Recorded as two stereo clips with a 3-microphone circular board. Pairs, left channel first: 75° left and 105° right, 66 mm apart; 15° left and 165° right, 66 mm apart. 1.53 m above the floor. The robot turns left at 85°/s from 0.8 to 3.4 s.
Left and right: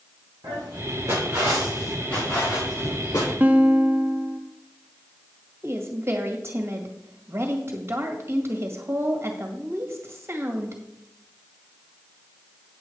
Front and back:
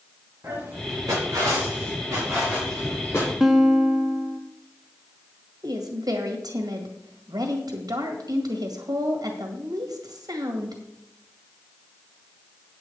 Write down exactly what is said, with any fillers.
He is very timid, ready to dart into his hole at the least sound.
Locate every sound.
0.4 s footsteps: 120° right, 5 m; by 3.3 s 50° left, 7 m
3.4 s a guitar: 85° right, 0.9 m
5.6 s a woman speaking: 160° right, 1.7 m